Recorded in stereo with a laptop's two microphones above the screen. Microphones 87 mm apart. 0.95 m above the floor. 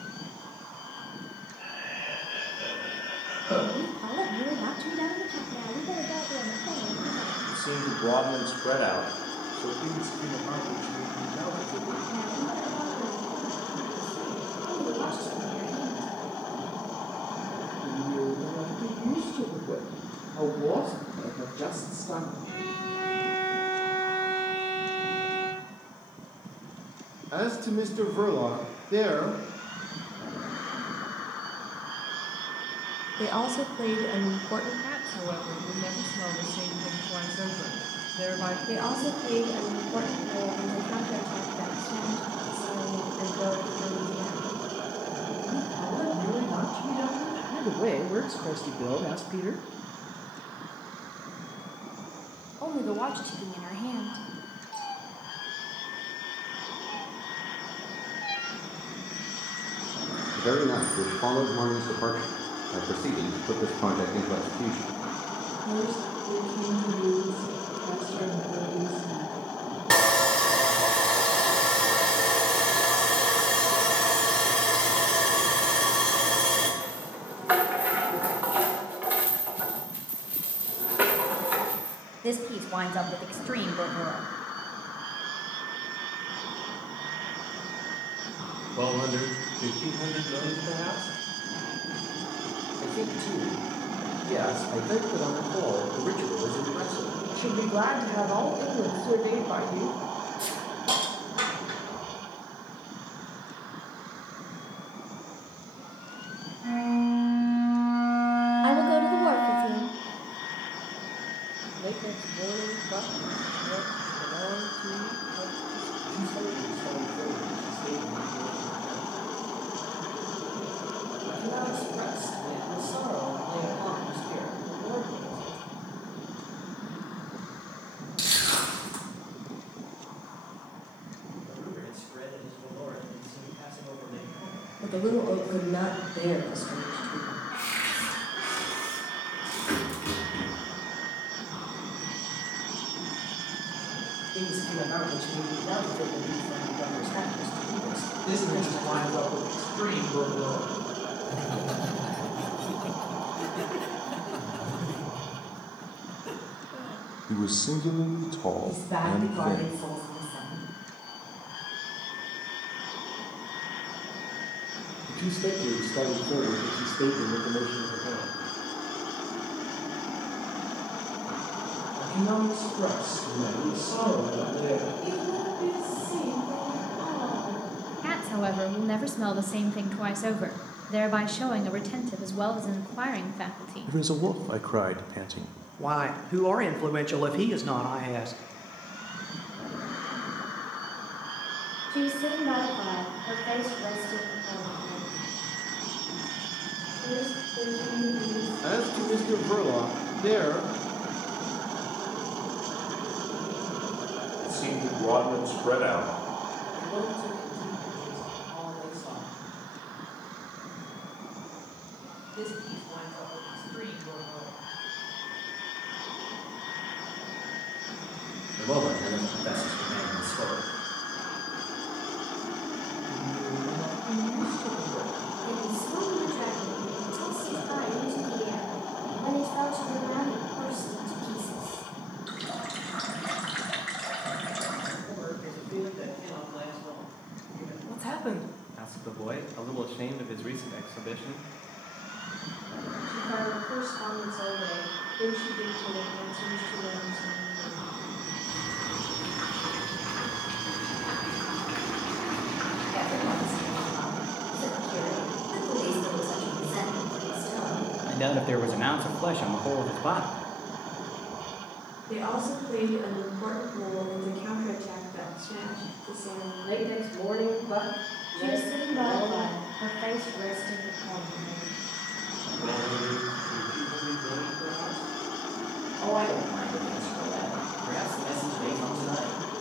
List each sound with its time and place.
1.6 s laughter: 5° right (ahead or behind), 4.5 m; by 3.6 s 25° left (ahead or behind), 2.5 m
3.7 s a woman speaking: 65° right (ahead or behind), 0.9 m
5.5 s a woman speaking: 35° left (ahead or behind), 0.5 m
7.5 s a man speaking: 55° left (ahead or behind), 1.1 m
9.8 s a man speaking: 30° left (ahead or behind), 2.0 m
12.1 s a woman speaking: 45° right (ahead or behind), 3.5 m
14.6 s a woman speaking: centre (ahead or behind), 3 m
17.8 s a woman speaking: 35° left (ahead or behind), 2 m
22.4 s a violin: 85° left, 2.5 m
27.3 s a man speaking: 35° right (ahead or behind), 0.9 m
33.2 s a woman speaking: 30° left (ahead or behind), 0.6 m
34.8 s a woman speaking: 15° right (ahead or behind), 1.1 m
38.7 s a woman speaking: 5° left (ahead or behind), 1.7 m
45.4 s a woman speaking: 45° right (ahead or behind), 2.5 m
47.5 s a man speaking: centre (ahead or behind), 0.7 m
52.6 s a woman speaking: 20° left (ahead or behind), 0.9 m
54.7 s a cat meowing: 60° left (ahead or behind), 0.7 m
60.4 s a man speaking: 25° left (ahead or behind), 0.6 m
65.7 s a woman speaking: 70° right (ahead or behind), 1.4 m
69.9 s sawing: 10° left (ahead or behind), 0.9 m
76.8 s a rattle: 20° right (ahead or behind), 0.7 m
82.2 s a woman speaking: 25° right (ahead or behind), 0.7 m
88.8 s a man speaking: 40° right (ahead or behind), 1.6 m
92.8 s a man speaking: 30° right (ahead or behind), 1.1 m
97.3 s a woman speaking: 50° right (ahead or behind), 0.8 m
100.4 s a hiss: 60° right (ahead or behind), 1.4 m
106.6 s a flute: 40° right (ahead or behind), 3.5 m
108.6 s a woman speaking: 65° right (ahead or behind), 0.7 m
111.8 s a woman speaking: 50° right (ahead or behind), 0.6 m
116.0 s a man speaking: 30° right (ahead or behind), 3 m
121.3 s a man speaking: 70° right (ahead or behind), 1.5 m
128.2 s crushing: 75° left (ahead or behind), 2.5 m
131.5 s a man speaking: 20° right (ahead or behind), 3.5 m
134.8 s a woman speaking: 55° left (ahead or behind), 1.4 m
137.5 s a cupboard door: 25° left (ahead or behind), 0.8 m
144.3 s a man speaking: 60° left (ahead or behind), 1.9 m
148.2 s a woman speaking: 40° left (ahead or behind), 2.5 m
151.2 s laughter: centre (ahead or behind), 1.4 m
157.3 s a man speaking: 55° left (ahead or behind), 0.6 m
158.6 s a woman speaking: 50° left (ahead or behind), 3.5 m
165.1 s a man speaking: 45° left (ahead or behind), 1.4 m
172.0 s a man speaking: 65° left (ahead or behind), 1.3 m
175.0 s a woman speaking: 35° right (ahead or behind), 2.5 m
178.0 s a woman speaking: 5° left (ahead or behind), 0.6 m
183.9 s a man speaking: 50° right (ahead or behind), 0.5 m
185.8 s a man speaking: centre (ahead or behind), 0.8 m
191.9 s a woman speaking: 40° left (ahead or behind), 3 m
197.0 s a woman speaking: 35° right (ahead or behind), 4 m
198.6 s a man speaking: 15° left (ahead or behind), 1.2 m
204.4 s a man speaking: 35° left (ahead or behind), 2.5 m
206.8 s a woman speaking: 20° left (ahead or behind), 3.5 m
212.3 s a woman speaking: 5° left (ahead or behind), 3 m
218.6 s a man speaking: 25° right (ahead or behind), 1.9 m
223.1 s a woman speaking: 5° left (ahead or behind), 3 m
225.4 s a woman speaking: 70° left (ahead or behind), 2.5 m
232.3 s a running tap: 5° left (ahead or behind), 4 m
235.0 s a man speaking: 15° right (ahead or behind), 3.5 m
237.9 s a man speaking: 15° left (ahead or behind), 1.4 m
243.1 s a woman speaking: 40° right (ahead or behind), 1.9 m
248.4 s boiling: 15° left (ahead or behind), 1.8 m
252.9 s a woman speaking: centre (ahead or behind), 5 m
258.1 s a man speaking: 20° left (ahead or behind), 1.1 m
262.1 s a woman speaking: 15° right (ahead or behind), 3 m
266.6 s a woman speaking: 55° left (ahead or behind), 3 m
268.4 s a woman speaking: 40° right (ahead or behind), 1.2 m
272.6 s a man speaking: 35° right (ahead or behind), 3.5 m
276.0 s a man speaking: centre (ahead or behind), 3.5 m